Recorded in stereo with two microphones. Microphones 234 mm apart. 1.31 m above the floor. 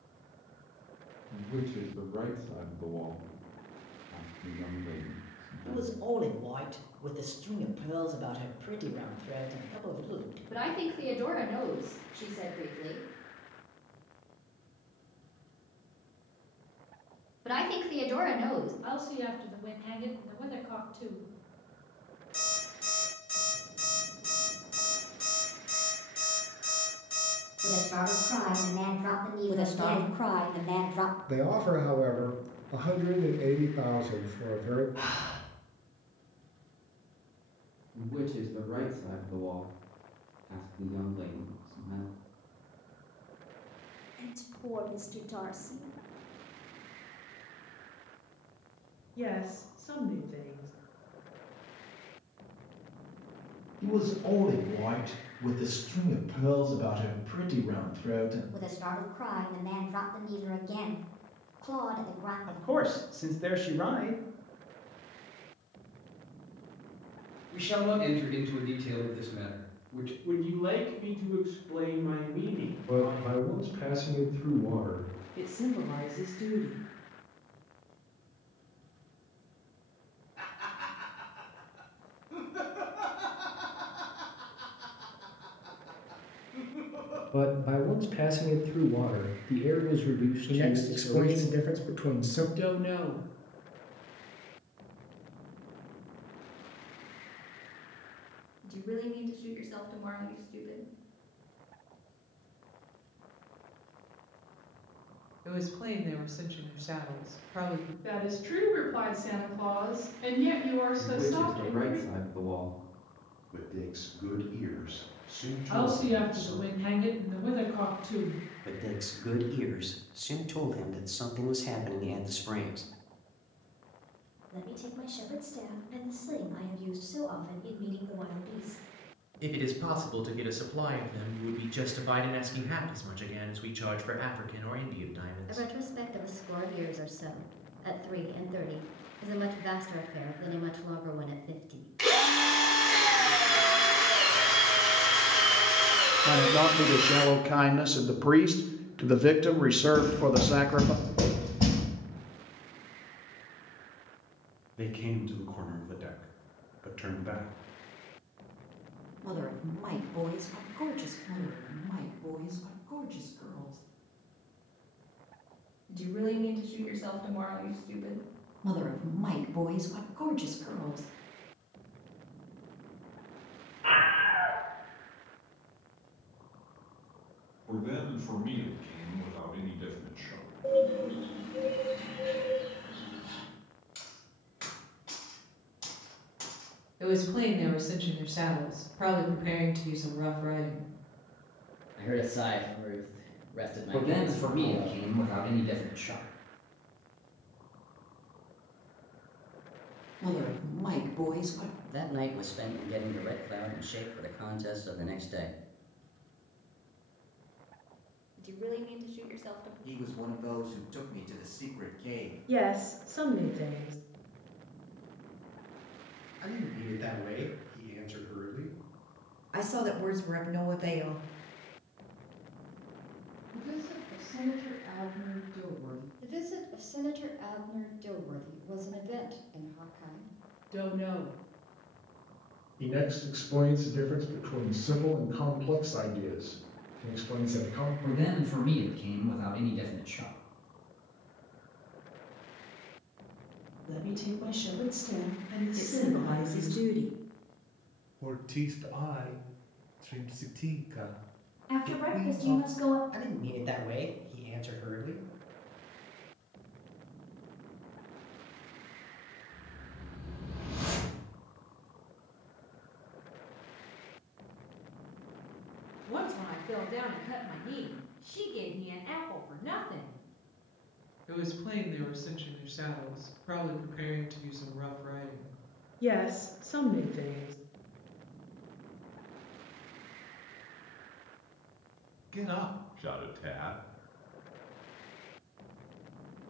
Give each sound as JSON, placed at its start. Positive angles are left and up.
{"t": 1.3, "sound": "a man speaking", "side_deg": -30, "distance_m": 1.4}
{"t": 5.7, "sound": "a man speaking", "side_deg": -30, "distance_m": 0.7}
{"t": 10.5, "sound": "a woman speaking", "side_deg": 10, "distance_m": 0.7}
{"t": 17.4, "sound": "a woman speaking", "side_deg": 0, "distance_m": 1.4}
{"t": 18.8, "sound": "a woman speaking", "side_deg": 25, "distance_m": 1.3}
{"t": 22.3, "sound": "an alarm clock", "side_deg": 25, "distance_m": 2.5}
{"t": 27.6, "sound": "a woman speaking", "side_deg": 0, "distance_m": 1.9}
{"t": 29.5, "sound": "a woman speaking", "side_deg": 25, "distance_m": 0.6}
{"t": 31.3, "sound": "a man speaking", "side_deg": -55, "distance_m": 0.6}
{"t": 35.0, "sound": "breathing", "side_deg": 10, "distance_m": 0.7}
{"t": 37.9, "sound": "a man speaking", "side_deg": -25, "distance_m": 2.0}
{"t": 44.2, "sound": "a woman speaking", "side_deg": 10, "distance_m": 0.7}
{"t": 49.2, "sound": "a woman speaking", "side_deg": 50, "distance_m": 0.9}
{"t": 53.8, "sound": "a man speaking", "side_deg": 35, "distance_m": 1.2}
{"t": 58.5, "sound": "a woman speaking", "side_deg": 15, "distance_m": 1.0}
{"t": 62.5, "sound": "a man speaking", "side_deg": 0, "distance_m": 1.1}
{"t": 67.5, "sound": "a man speaking", "side_deg": 10, "distance_m": 2.0}
{"t": 70.2, "sound": "a man speaking", "side_deg": 50, "distance_m": 1.4}
{"t": 72.9, "sound": "a man speaking", "side_deg": 20, "distance_m": 1.8}
{"t": 75.4, "sound": "a woman speaking", "side_deg": 30, "distance_m": 0.5}
{"t": 80.4, "sound": "laughter", "side_deg": 50, "distance_m": 1.8}
{"t": 87.3, "sound": "a man speaking", "side_deg": 35, "distance_m": 0.5}
{"t": 90.5, "sound": "a man speaking", "side_deg": 50, "distance_m": 0.7}
{"t": 92.6, "sound": "a woman speaking", "side_deg": 35, "distance_m": 0.6}
{"t": 98.6, "sound": "a woman speaking", "side_deg": 85, "distance_m": 1.2}
{"t": 105.5, "sound": "a woman speaking", "side_deg": -10, "distance_m": 0.7}
{"t": 108.0, "sound": "a woman speaking", "side_deg": 60, "distance_m": 1.8}
{"t": 111.0, "sound": "a man speaking", "side_deg": 10, "distance_m": 2.0}
{"t": 113.5, "sound": "a man speaking", "side_deg": 40, "distance_m": 1.0}
{"t": 115.7, "sound": "a woman speaking", "side_deg": 85, "distance_m": 1.7}
{"t": 118.7, "sound": "a man speaking", "side_deg": 0, "distance_m": 0.8}
{"t": 124.5, "sound": "a woman speaking", "side_deg": 5, "distance_m": 2.0}
{"t": 129.4, "sound": "a man speaking", "side_deg": -60, "distance_m": 0.7}
{"t": 135.5, "sound": "a woman speaking", "side_deg": -65, "distance_m": 0.6}
{"t": 142.0, "sound": "a drill", "side_deg": 0, "distance_m": 1.0}
{"t": 146.2, "sound": "a man speaking", "side_deg": -5, "distance_m": 0.5}
{"t": 149.9, "sound": "knocking", "side_deg": 35, "distance_m": 2.0}
{"t": 154.8, "sound": "a man speaking", "side_deg": -5, "distance_m": 0.9}
{"t": 159.2, "sound": "a woman speaking", "side_deg": -10, "distance_m": 0.6}
{"t": 161.3, "sound": "a woman speaking", "side_deg": 15, "distance_m": 1.1}
{"t": 165.9, "sound": "a woman speaking", "side_deg": 35, "distance_m": 1.6}
{"t": 168.6, "sound": "a woman speaking", "side_deg": -5, "distance_m": 1.2}
{"t": 173.8, "sound": "a scream", "side_deg": -30, "distance_m": 0.6}
{"t": 177.7, "sound": "a man speaking", "side_deg": -10, "distance_m": 2.5}
{"t": 180.6, "sound": "a bird", "side_deg": 60, "distance_m": 2.0}
{"t": 183.9, "sound": "a dropped coin", "side_deg": 55, "distance_m": 2.0}
{"t": 187.0, "sound": "a woman speaking", "side_deg": -20, "distance_m": 1.7}
{"t": 192.0, "sound": "a man speaking", "side_deg": 50, "distance_m": 0.6}
{"t": 193.9, "sound": "a man speaking", "side_deg": 35, "distance_m": 1.3}
{"t": 200.2, "sound": "a woman speaking", "side_deg": 20, "distance_m": 1.0}
{"t": 201.9, "sound": "a man speaking", "side_deg": -60, "distance_m": 0.6}
{"t": 208.4, "sound": "a woman speaking", "side_deg": -30, "distance_m": 0.6}
{"t": 209.8, "sound": "a man speaking", "side_deg": 70, "distance_m": 1.1}
{"t": 212.5, "sound": "a woman speaking", "side_deg": -55, "distance_m": 0.6}
{"t": 216.4, "sound": "a man speaking", "side_deg": -35, "distance_m": 1.2}
{"t": 219.5, "sound": "a woman speaking", "side_deg": -50, "distance_m": 0.6}
{"t": 223.5, "sound": "a woman speaking", "side_deg": -50, "distance_m": 1.0}
{"t": 226.2, "sound": "a woman speaking", "side_deg": -30, "distance_m": 0.9}
{"t": 230.7, "sound": "a woman speaking", "side_deg": 10, "distance_m": 1.1}
{"t": 232.8, "sound": "a man speaking", "side_deg": 15, "distance_m": 2.0}
{"t": 238.0, "sound": "a man speaking", "side_deg": 30, "distance_m": 2.0}
{"t": 243.9, "sound": "a woman speaking", "side_deg": 40, "distance_m": 1.9}
{"t": 245.8, "sound": "a woman speaking", "side_deg": 60, "distance_m": 0.7}
{"t": 248.2, "sound": "a man speaking", "side_deg": -40, "distance_m": 0.7}
{"t": 251.7, "sound": "a woman speaking", "side_deg": 20, "distance_m": 1.0}
{"t": 253.1, "sound": "a man speaking", "side_deg": -25, "distance_m": 0.8}
{"t": 259.5, "sound": "a whoosh", "side_deg": -10, "distance_m": 1.5}
{"t": 266.1, "sound": "a woman speaking", "side_deg": 65, "distance_m": 0.8}
{"t": 271.3, "sound": "a woman speaking", "side_deg": 70, "distance_m": 0.9}
{"t": 276.0, "sound": "a woman speaking", "side_deg": 55, "distance_m": 0.6}
{"t": 282.3, "sound": "a man speaking", "side_deg": -65, "distance_m": 0.7}